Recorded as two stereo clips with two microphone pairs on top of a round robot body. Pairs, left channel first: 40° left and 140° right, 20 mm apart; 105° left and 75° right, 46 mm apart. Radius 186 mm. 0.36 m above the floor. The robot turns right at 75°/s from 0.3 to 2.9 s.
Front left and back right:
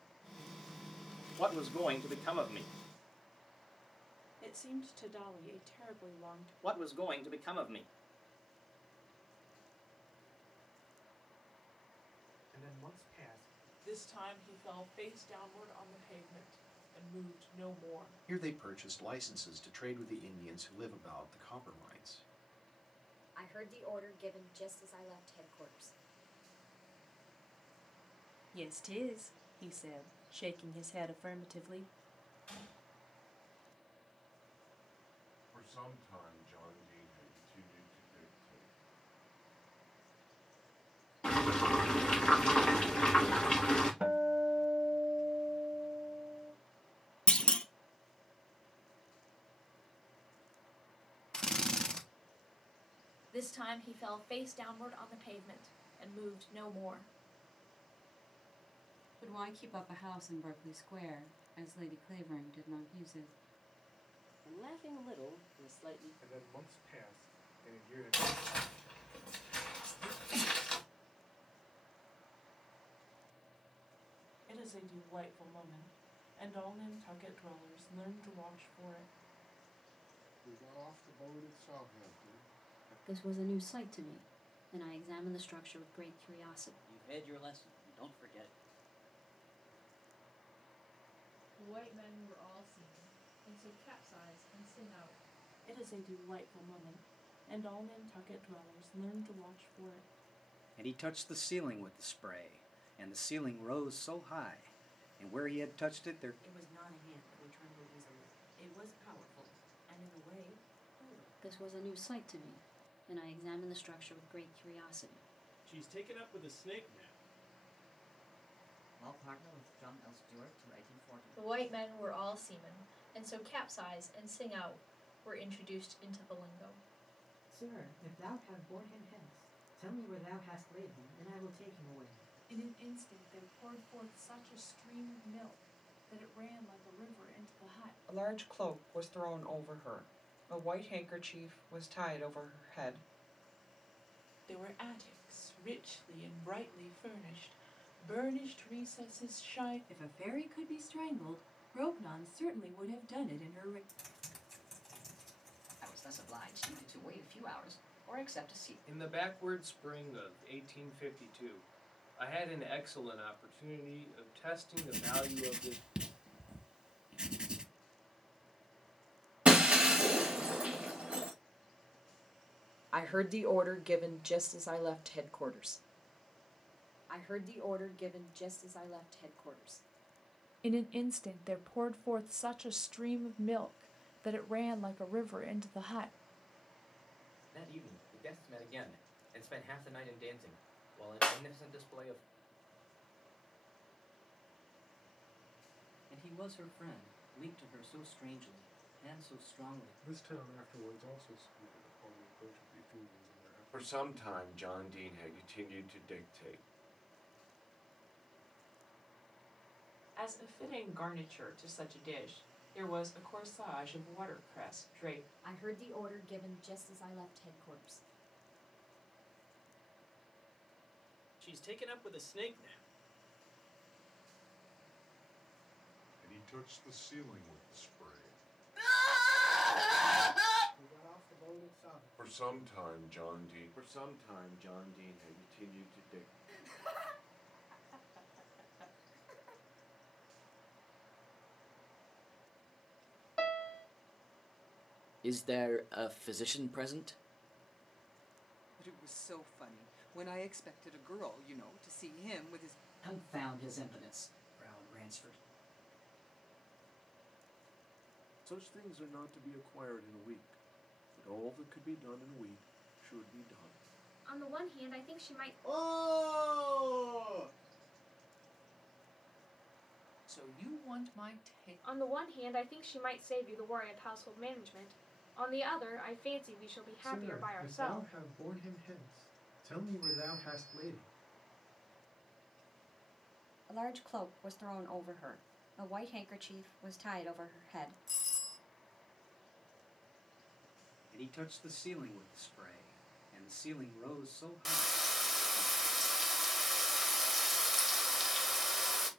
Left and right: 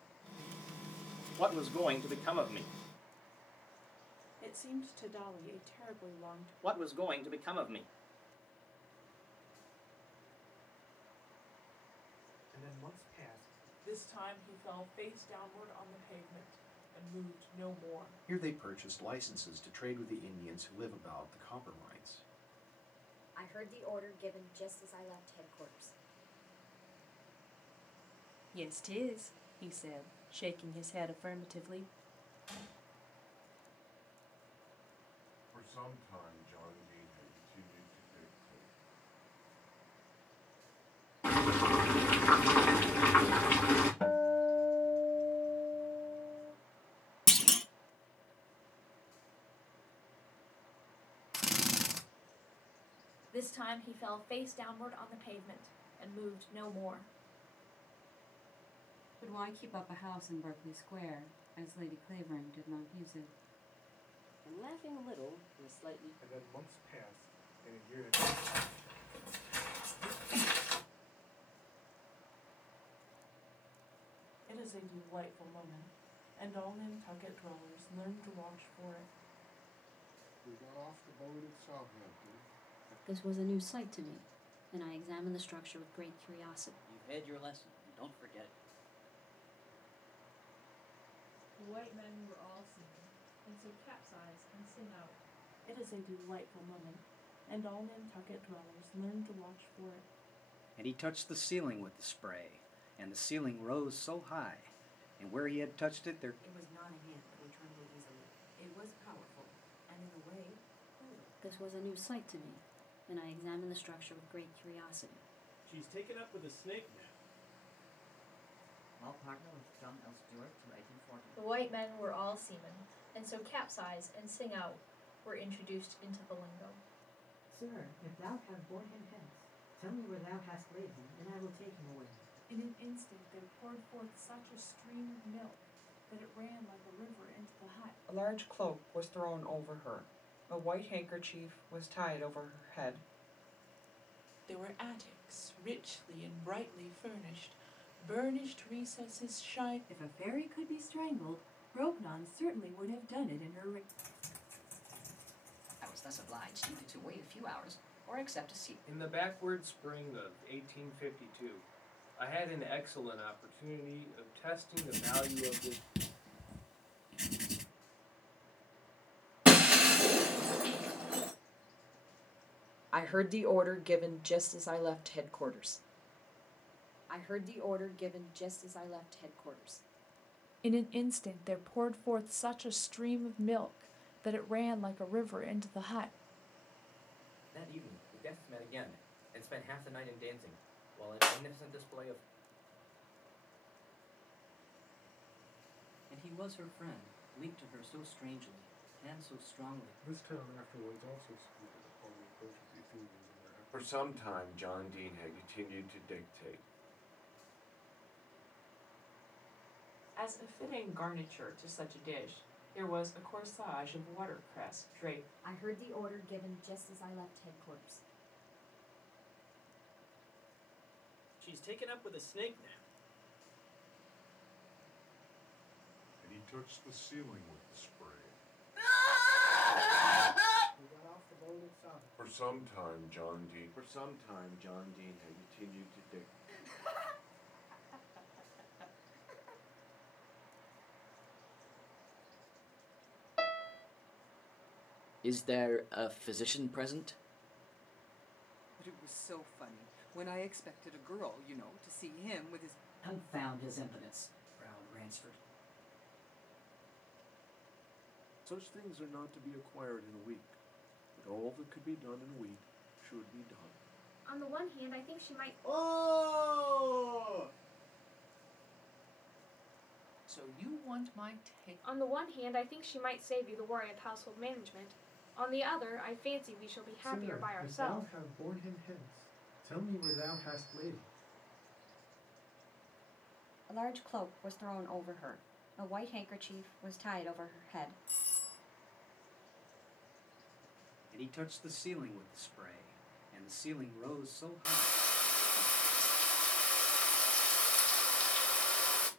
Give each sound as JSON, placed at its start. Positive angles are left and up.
{"t": 1.4, "sound": "a man speaking", "azimuth_deg": -20, "distance_m": 1.3}
{"t": 4.4, "sound": "a woman speaking", "azimuth_deg": 85, "distance_m": 1.7}
{"t": 6.6, "sound": "a man speaking", "azimuth_deg": -15, "distance_m": 1.1}
{"t": 12.5, "sound": "a man speaking", "azimuth_deg": 85, "distance_m": 3.5}
{"t": 13.8, "sound": "a woman speaking", "azimuth_deg": 110, "distance_m": 4.0}
{"t": 18.3, "sound": "a man speaking", "azimuth_deg": 115, "distance_m": 3.0}
{"t": 23.4, "sound": "a woman speaking", "azimuth_deg": 110, "distance_m": 2.5}
{"t": 28.5, "sound": "a woman speaking", "azimuth_deg": -135, "distance_m": 1.1}
{"t": 32.5, "sound": "a gunshot", "azimuth_deg": 30, "distance_m": 1.8}
{"t": 35.5, "sound": "a man speaking", "azimuth_deg": 90, "distance_m": 3.5}
{"t": 41.2, "sound": "boiling", "azimuth_deg": 75, "distance_m": 1.9}
{"t": 44.0, "sound": "a guitar", "azimuth_deg": 175, "distance_m": 0.6}
{"t": 47.3, "sound": "a clunk", "azimuth_deg": 25, "distance_m": 0.7}
{"t": 51.3, "sound": "a drill", "azimuth_deg": 15, "distance_m": 1.1}
{"t": 53.3, "sound": "a woman speaking", "azimuth_deg": 120, "distance_m": 2.0}
{"t": 59.2, "sound": "a woman speaking", "azimuth_deg": 130, "distance_m": 1.8}
{"t": 64.5, "sound": "a woman speaking", "azimuth_deg": 105, "distance_m": 1.1}
{"t": 66.2, "sound": "a man speaking", "azimuth_deg": 100, "distance_m": 3.5}
{"t": 68.1, "sound": "crumpling", "azimuth_deg": 75, "distance_m": 2.5}
{"t": 70.0, "sound": "a sneeze", "azimuth_deg": 115, "distance_m": 3.0}
{"t": 74.5, "sound": "a woman speaking", "azimuth_deg": 110, "distance_m": 5.0}
{"t": 80.4, "sound": "a man speaking", "azimuth_deg": 70, "distance_m": 2.5}
{"t": 83.1, "sound": "a woman speaking", "azimuth_deg": 5, "distance_m": 1.4}
{"t": 86.9, "sound": "a man speaking", "azimuth_deg": 45, "distance_m": 1.4}
{"t": 91.6, "sound": "a woman speaking", "azimuth_deg": 130, "distance_m": 2.5}
{"t": 95.7, "sound": "a woman speaking", "azimuth_deg": 125, "distance_m": 3.0}
{"t": 100.8, "sound": "a man speaking", "azimuth_deg": 70, "distance_m": 1.0}
{"t": 106.4, "sound": "a woman speaking", "azimuth_deg": 100, "distance_m": 4.0}
{"t": 111.4, "sound": "a woman speaking", "azimuth_deg": 80, "distance_m": 1.2}
{"t": 115.7, "sound": "a man speaking", "azimuth_deg": 125, "distance_m": 4.5}
{"t": 119.0, "sound": "a man speaking", "azimuth_deg": 120, "distance_m": 4.5}
{"t": 121.4, "sound": "a woman speaking", "azimuth_deg": 110, "distance_m": 3.0}
{"t": 127.5, "sound": "a man speaking", "azimuth_deg": 130, "distance_m": 2.5}
{"t": 132.5, "sound": "a woman speaking", "azimuth_deg": 105, "distance_m": 4.5}
{"t": 138.1, "sound": "a woman speaking", "azimuth_deg": 110, "distance_m": 3.0}
{"t": 144.5, "sound": "a woman speaking", "azimuth_deg": 20, "distance_m": 1.9}
{"t": 149.9, "sound": "a woman speaking", "azimuth_deg": 120, "distance_m": 4.5}
{"t": 153.9, "sound": "typing on a keyboard", "azimuth_deg": 115, "distance_m": 4.5}
{"t": 155.8, "sound": "a man speaking", "azimuth_deg": 20, "distance_m": 2.0}
{"t": 158.9, "sound": "a man speaking", "azimuth_deg": 120, "distance_m": 2.5}
{"t": 164.8, "sound": "writing", "azimuth_deg": -150, "distance_m": 0.8}
{"t": 169.4, "sound": "breaking glass", "azimuth_deg": -135, "distance_m": 0.5}
{"t": 172.9, "sound": "a woman speaking", "azimuth_deg": -125, "distance_m": 0.9}
{"t": 177.1, "sound": "a woman speaking", "azimuth_deg": 0, "distance_m": 1.4}
{"t": 180.6, "sound": "a woman speaking", "azimuth_deg": -155, "distance_m": 0.8}
{"t": 187.5, "sound": "a man speaking", "azimuth_deg": 80, "distance_m": 2.5}
{"t": 191.2, "sound": "breaking glass", "azimuth_deg": 15, "distance_m": 1.3}
{"t": 196.1, "sound": "a man speaking", "azimuth_deg": 40, "distance_m": 1.7}
{"t": 200.0, "sound": "a man speaking", "azimuth_deg": 105, "distance_m": 4.5}
{"t": 203.7, "sound": "a man speaking", "azimuth_deg": 105, "distance_m": 2.5}
{"t": 210.2, "sound": "a woman speaking", "azimuth_deg": 90, "distance_m": 3.0}
{"t": 215.4, "sound": "a woman speaking", "azimuth_deg": 125, "distance_m": 5.0}
{"t": 221.4, "sound": "a man speaking", "azimuth_deg": 115, "distance_m": 1.6}
{"t": 226.2, "sound": "a man speaking", "azimuth_deg": 85, "distance_m": 2.0}
{"t": 228.8, "sound": "crying", "azimuth_deg": 130, "distance_m": 2.0}
{"t": 230.8, "sound": "a man speaking", "azimuth_deg": 100, "distance_m": 3.5}
{"t": 232.2, "sound": "a man speaking", "azimuth_deg": 110, "distance_m": 2.5}
{"t": 233.8, "sound": "a man speaking", "azimuth_deg": 115, "distance_m": 1.3}
{"t": 236.5, "sound": "laughter", "azimuth_deg": 160, "distance_m": 1.6}
{"t": 243.4, "sound": "a piano", "azimuth_deg": 35, "distance_m": 1.2}
{"t": 245.2, "sound": "a man speaking", "azimuth_deg": 155, "distance_m": 0.8}
{"t": 248.8, "sound": "a woman speaking", "azimuth_deg": 75, "distance_m": 1.0}
{"t": 253.0, "sound": "a man speaking", "azimuth_deg": 125, "distance_m": 2.5}
{"t": 258.5, "sound": "a man speaking", "azimuth_deg": 50, "distance_m": 1.4}
{"t": 264.2, "sound": "a woman speaking", "azimuth_deg": 125, "distance_m": 3.5}
{"t": 265.6, "sound": "a shout", "azimuth_deg": 135, "distance_m": 3.0}
{"t": 270.3, "sound": "a woman speaking", "azimuth_deg": -15, "distance_m": 1.6}
{"t": 271.8, "sound": "a woman speaking", "azimuth_deg": 45, "distance_m": 1.8}
{"t": 277.0, "sound": "a man speaking", "azimuth_deg": 105, "distance_m": 4.0}
{"t": 280.0, "sound": "a bell", "azimuth_deg": 60, "distance_m": 2.5}
{"t": 283.7, "sound": "a woman speaking", "azimuth_deg": 140, "distance_m": 1.5}
{"t": 288.1, "sound": "a doorbell", "azimuth_deg": 120, "distance_m": 2.0}
{"t": 291.1, "sound": "a man speaking", "azimuth_deg": 30, "distance_m": 1.5}
{"t": 294.6, "sound": "frying", "azimuth_deg": 135, "distance_m": 1.4}